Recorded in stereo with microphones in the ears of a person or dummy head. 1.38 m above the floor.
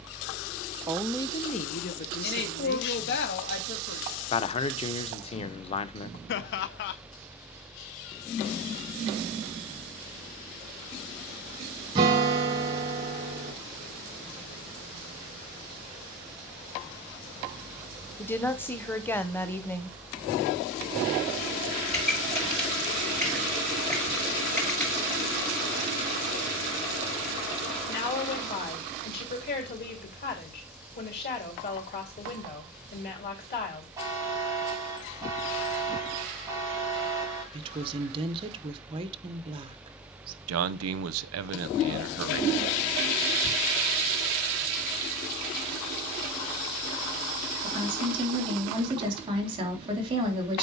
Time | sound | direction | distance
0.9 | a woman speaking | 15° right (ahead or behind) | 0.5 m
2.2 | a woman speaking | 60° left (ahead or behind) | 1.9 m
4.3 | a man speaking | 30° left (ahead or behind) | 0.7 m
6.3 | laughter | 55° left (ahead or behind) | 0.6 m
11.9 | a guitar | 20° right (ahead or behind) | 0.8 m
18.2 | a woman speaking | 10° left (ahead or behind) | 1.0 m
21.9 | a pop | 5° left (ahead or behind) | 5.5 m
27.9 | a woman speaking | 50° left (ahead or behind) | 3 m
34.0 | a buzzer | 20° right (ahead or behind) | 3.5 m
37.5 | a woman speaking | 30° right (ahead or behind) | 0.8 m
40.5 | a man speaking | 80° right | 0.6 m
43.4 | ticking | centre (ahead or behind) | 5 m
47.6 | a woman speaking | 30° right (ahead or behind) | 3 m